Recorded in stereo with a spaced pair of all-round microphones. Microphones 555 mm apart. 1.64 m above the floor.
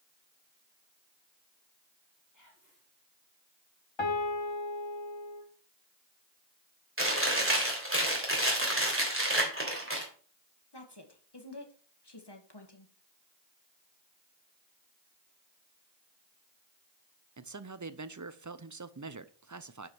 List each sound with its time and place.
2.3 s whispering: 35° left (ahead or behind), 4.5 m
4.0 s a piano: 55° left (ahead or behind), 1.6 m
7.0 s chewing: 25° right (ahead or behind), 3 m
10.7 s a woman speaking: 45° left (ahead or behind), 1.7 m
17.4 s a man speaking: 35° right (ahead or behind), 0.6 m